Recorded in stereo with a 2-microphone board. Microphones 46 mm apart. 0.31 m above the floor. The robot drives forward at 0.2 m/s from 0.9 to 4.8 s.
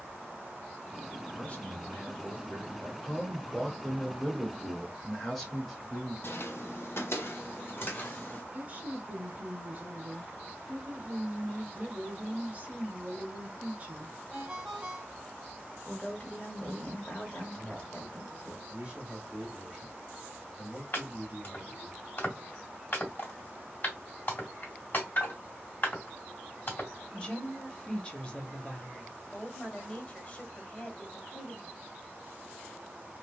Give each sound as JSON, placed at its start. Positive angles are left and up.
{"t": 1.3, "sound": "a man speaking", "side_deg": 30, "distance_m": 1.7}
{"t": 3.0, "sound": "a man speaking", "side_deg": 5, "distance_m": 1.3}
{"t": 6.2, "sound": "footsteps", "side_deg": 60, "distance_m": 0.6}
{"t": 8.5, "sound": "a woman speaking", "side_deg": -30, "distance_m": 1.2}
{"t": 14.3, "sound": "a ringtone", "side_deg": -20, "distance_m": 1.7}
{"t": 15.8, "sound": "a woman speaking", "side_deg": 30, "distance_m": 1.5}
{"t": 17.6, "sound": "a man speaking", "side_deg": -20, "distance_m": 1.7}
{"t": 20.9, "sound": "chopping", "side_deg": 45, "distance_m": 2.0}
{"t": 27.1, "sound": "a woman speaking", "side_deg": 25, "distance_m": 0.9}
{"t": 29.3, "sound": "a woman speaking", "side_deg": 30, "distance_m": 1.3}